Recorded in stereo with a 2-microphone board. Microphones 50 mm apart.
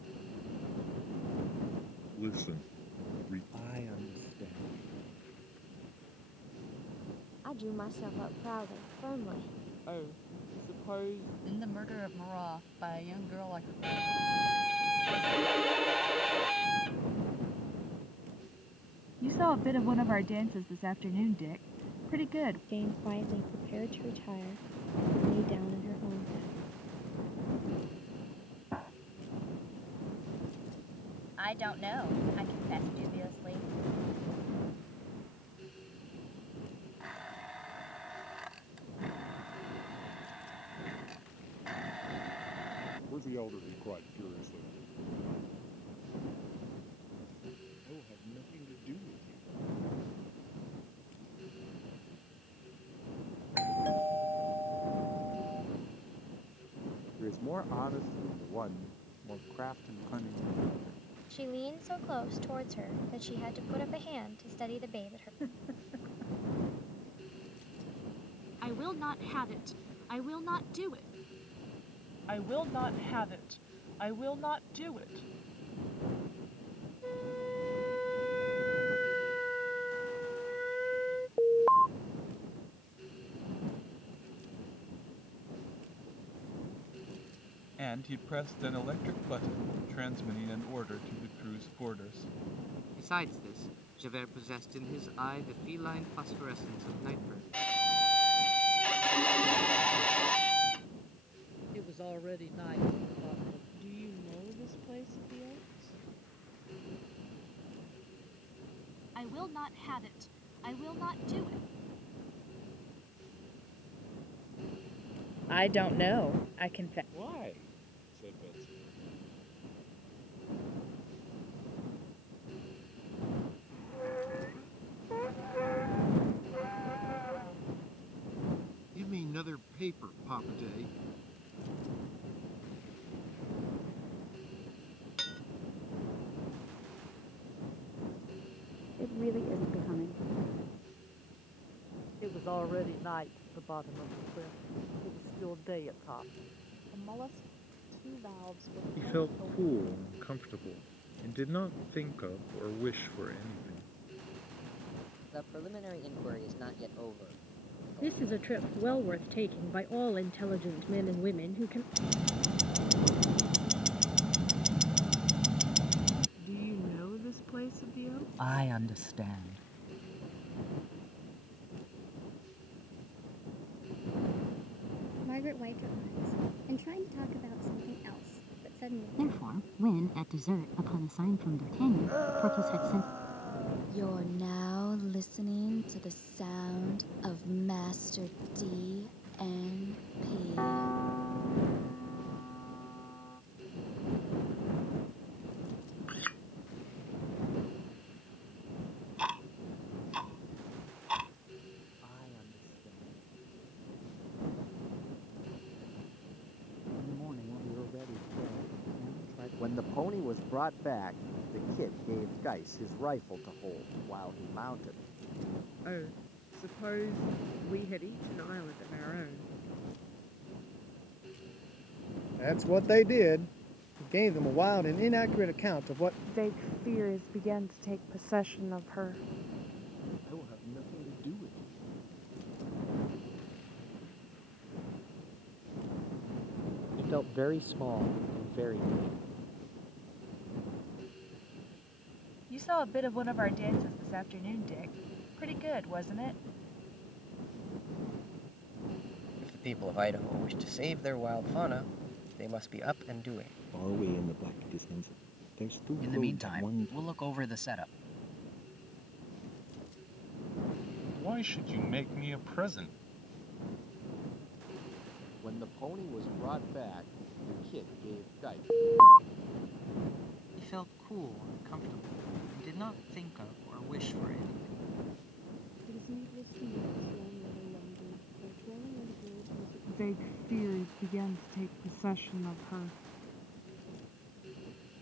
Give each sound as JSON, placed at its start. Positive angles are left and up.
{"t": 2.2, "sound": "a man speaking", "side_deg": 65}
{"t": 3.5, "sound": "a man speaking", "side_deg": -40}
{"t": 7.4, "sound": "a woman speaking", "side_deg": 15}
{"t": 9.9, "sound": "a woman speaking", "side_deg": 45}
{"t": 11.4, "sound": "a woman speaking", "side_deg": -15}
{"t": 13.8, "sound": "a violin", "side_deg": -5}
{"t": 19.2, "sound": "a woman speaking", "side_deg": -40}
{"t": 22.7, "sound": "a woman speaking", "side_deg": 30}
{"t": 28.7, "sound": "a gunshot", "side_deg": -10}
{"t": 31.4, "sound": "a woman speaking", "side_deg": -35}
{"t": 37.0, "sound": "a blender", "side_deg": -15}
{"t": 43.1, "sound": "a man speaking", "side_deg": 80}
{"t": 47.8, "sound": "a man speaking", "side_deg": 30}
{"t": 53.6, "sound": "a doorbell", "side_deg": -45}
{"t": 57.2, "sound": "a man speaking", "side_deg": 70}
{"t": 61.3, "sound": "a woman speaking", "side_deg": 15}
{"t": 65.4, "sound": "a giggle", "side_deg": 50}
{"t": 68.6, "sound": "a woman speaking", "side_deg": 5}
{"t": 72.3, "sound": "a woman speaking", "side_deg": 30}
{"t": 77.0, "sound": "a flute", "side_deg": 5}
{"t": 81.4, "sound": "an alarm", "side_deg": 10}
{"t": 87.8, "sound": "a man speaking", "side_deg": 20}
{"t": 93.0, "sound": "a man speaking", "side_deg": -20}
{"t": 97.5, "sound": "a violin", "side_deg": 30}
{"t": 101.7, "sound": "a man speaking", "side_deg": 15}
{"t": 103.7, "sound": "a woman speaking", "side_deg": -5}
{"t": 109.2, "sound": "a woman speaking", "side_deg": 0}
{"t": 115.5, "sound": "a woman speaking", "side_deg": 40}
{"t": 117.1, "sound": "a man speaking", "side_deg": 0}
{"t": 123.7, "sound": "a squeak", "side_deg": 35}
{"t": 128.9, "sound": "a man speaking", "side_deg": -25}
{"t": 135.2, "sound": "dishes clattering", "side_deg": -5}
{"t": 139.0, "sound": "a woman speaking", "side_deg": 15}
{"t": 142.2, "sound": "a man speaking", "side_deg": 55}
{"t": 146.9, "sound": "a woman speaking", "side_deg": -70}
{"t": 149.0, "sound": "a man speaking", "side_deg": 45}
{"t": 155.3, "sound": "a man speaking", "side_deg": 10}
{"t": 158.0, "sound": "a woman speaking", "side_deg": 35}
{"t": 161.9, "sound": "ticking", "side_deg": -20}
{"t": 166.4, "sound": "a woman speaking", "side_deg": 55}
{"t": 168.4, "sound": "a man speaking", "side_deg": -25}
{"t": 175.2, "sound": "a woman speaking", "side_deg": -70}
{"t": 179.2, "sound": "a woman speaking", "side_deg": -15}
{"t": 182.1, "sound": "a shout", "side_deg": -55}
{"t": 183.9, "sound": "a woman speaking", "side_deg": 25}
{"t": 190.6, "sound": "a piano", "side_deg": 70}
{"t": 196.1, "sound": "a clink", "side_deg": 35}
{"t": 198.8, "sound": "ticking", "side_deg": -25}
{"t": 202.0, "sound": "a man speaking", "side_deg": 50}
{"t": 207.0, "sound": "a man speaking", "side_deg": -20}
{"t": 209.6, "sound": "a man speaking", "side_deg": 60}
{"t": 215.8, "sound": "a woman speaking", "side_deg": 60}
{"t": 222.4, "sound": "a man speaking", "side_deg": 75}
{"t": 226.3, "sound": "a woman speaking", "side_deg": -25}
{"t": 230.3, "sound": "a man speaking", "side_deg": 45}
{"t": 237.0, "sound": "a man speaking", "side_deg": -40}
{"t": 242.5, "sound": "a woman speaking", "side_deg": 25}
{"t": 249.4, "sound": "a man speaking", "side_deg": -15}
{"t": 253.7, "sound": "a man speaking", "side_deg": 45}
{"t": 256.0, "sound": "a man speaking", "side_deg": 10}
{"t": 261.2, "sound": "a man speaking", "side_deg": -20}
{"t": 265.4, "sound": "a man speaking", "side_deg": 10}
{"t": 268.7, "sound": "an alarm", "side_deg": 15}
{"t": 270.6, "sound": "a man speaking", "side_deg": 15}
{"t": 275.9, "sound": "a woman speaking", "side_deg": -45}
{"t": 279.9, "sound": "a woman speaking", "side_deg": 55}